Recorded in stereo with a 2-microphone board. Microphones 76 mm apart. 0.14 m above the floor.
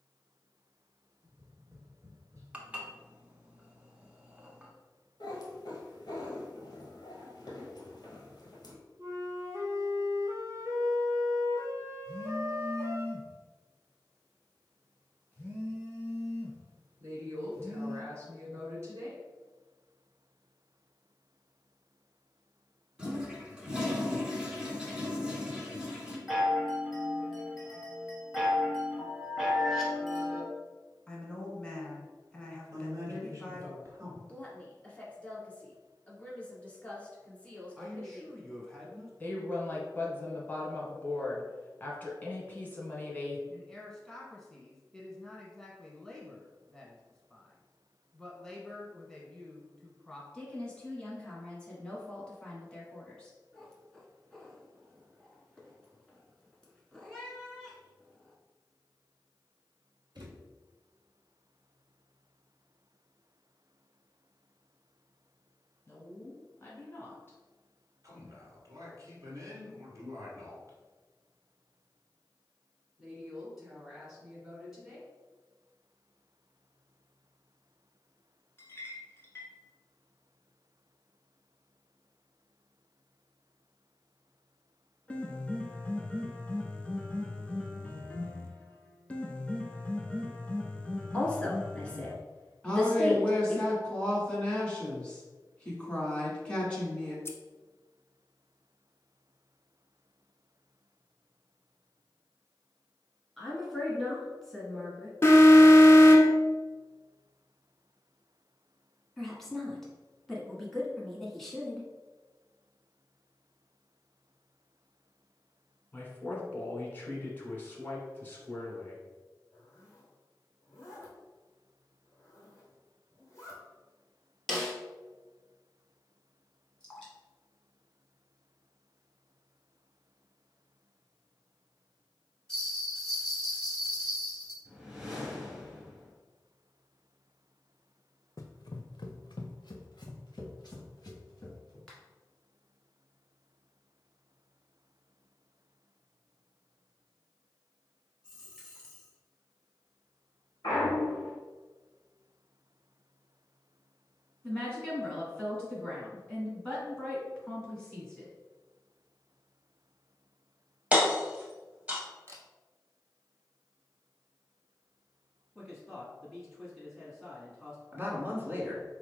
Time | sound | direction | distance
1.2 | tapping | 40° right (ahead or behind) | 1.4 m
2.5 | dishes clattering | 20° right (ahead or behind) | 0.7 m
5.2 | a cat meowing | 55° left (ahead or behind) | 1.3 m
9.0 | a flute | 45° right (ahead or behind) | 1.0 m
12.1 | a phone buzzing | 25° left (ahead or behind) | 1.7 m
17.0 | a woman speaking | 35° right (ahead or behind) | 2.0 m
23.0 | a toilet flushing | 15° right (ahead or behind) | 0.9 m
26.3 | a chime | centre (ahead or behind) | 1.4 m
31.1 | a woman speaking | 10° left (ahead or behind) | 1.0 m
32.7 | a man speaking | 40° right (ahead or behind) | 1.9 m
34.3 | a woman speaking | 20° left (ahead or behind) | 1.6 m
37.8 | a man speaking | 10° left (ahead or behind) | 1.2 m
39.2 | a woman speaking | 20° left (ahead or behind) | 1.1 m
43.5 | a man speaking | 5° left (ahead or behind) | 1.2 m
50.3 | a woman speaking | 10° left (ahead or behind) | 1.3 m
53.5 | a cat meowing | 10° left (ahead or behind) | 1.0 m
60.1 | a thud | 80° right | 1.4 m
65.9 | a woman speaking | 30° left (ahead or behind) | 1.5 m
68.0 | a man speaking | 45° right (ahead or behind) | 1.6 m
73.0 | a woman speaking | 5° right (ahead or behind) | 1.5 m
78.6 | a clink | 35° left (ahead or behind) | 1.0 m
85.1 | a piano | 20° left (ahead or behind) | 0.6 m
91.1 | a woman speaking | 15° left (ahead or behind) | 1.4 m
92.6 | a woman speaking | 15° left (ahead or behind) | 1.2 m
97.2 | scissors | 30° left (ahead or behind) | 0.6 m
103.4 | a woman speaking | 5° left (ahead or behind) | 1.9 m
105.2 | an alarm | 35° left (ahead or behind) | 0.9 m
109.2 | a woman speaking | 5° left (ahead or behind) | 1.1 m
115.9 | a man speaking | 25° left (ahead or behind) | 1.2 m
119.5 | a zipper | 40° left (ahead or behind) | 1.8 m
124.5 | a snare drum | 5° left (ahead or behind) | 1.1 m
126.8 | dripping | 10° left (ahead or behind) | 1.5 m
132.5 | a bell | 10° left (ahead or behind) | 1.9 m
134.7 | a whoosh | 5° right (ahead or behind) | 1.4 m
138.4 | running footsteps | 50° left (ahead or behind) | 0.5 m
141.9 | a finger snap | 10° left (ahead or behind) | 1.4 m
148.2 | a dropped coin | 10° left (ahead or behind) | 1.5 m
150.6 | a clunk | 65° left (ahead or behind) | 1.8 m
154.4 | a woman speaking | 10° left (ahead or behind) | 1.7 m
160.9 | hammering | 15° right (ahead or behind) | 1.1 m
162.3 | a camera shutter | 40° right (ahead or behind) | 1.0 m
165.6 | a man speaking | centre (ahead or behind) | 1.1 m
167.9 | a man speaking | 30° right (ahead or behind) | 1.2 m